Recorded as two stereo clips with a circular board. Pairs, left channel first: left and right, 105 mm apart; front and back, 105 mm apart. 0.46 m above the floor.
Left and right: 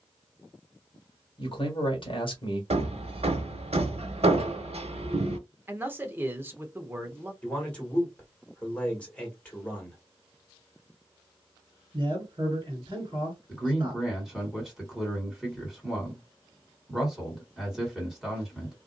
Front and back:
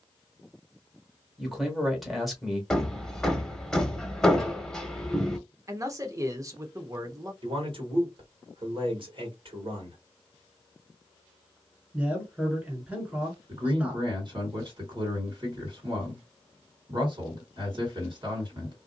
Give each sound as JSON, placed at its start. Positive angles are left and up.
{"t": 1.4, "sound": "a man speaking", "azimuth_deg": 90, "distance_m": 1.2}
{"t": 2.7, "sound": "hammering", "azimuth_deg": -85, "distance_m": 0.7}
{"t": 5.7, "sound": "a man speaking", "azimuth_deg": -145, "distance_m": 0.8}
{"t": 7.4, "sound": "a man speaking", "azimuth_deg": 165, "distance_m": 1.6}
{"t": 11.9, "sound": "a man speaking", "azimuth_deg": -110, "distance_m": 2.0}
{"t": 13.5, "sound": "a man speaking", "azimuth_deg": -175, "distance_m": 2.0}